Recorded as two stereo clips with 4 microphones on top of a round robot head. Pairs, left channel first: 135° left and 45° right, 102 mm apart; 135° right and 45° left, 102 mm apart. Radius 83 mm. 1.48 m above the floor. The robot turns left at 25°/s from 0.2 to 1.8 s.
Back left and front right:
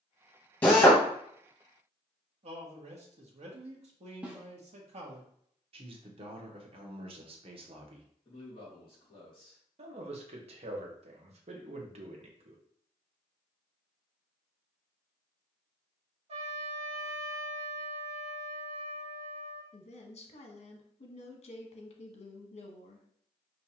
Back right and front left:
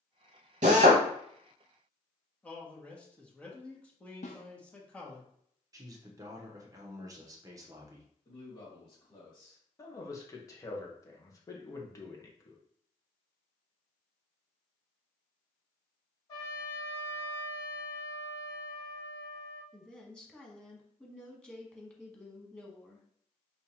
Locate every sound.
0.6 s a drill: 60° left, 0.9 m; by 1.0 s 50° left, 0.9 m
2.4 s a man speaking: 55° right, 1.5 m
4.2 s a snare drum: 125° right, 0.6 m
5.7 s a man speaking: 15° right, 1.0 m
8.2 s a man speaking: 175° left, 2.5 m
9.8 s a man speaking: 75° right, 1.2 m
16.3 s a trumpet: 80° right, 1.9 m
19.7 s a woman speaking: 145° left, 1.2 m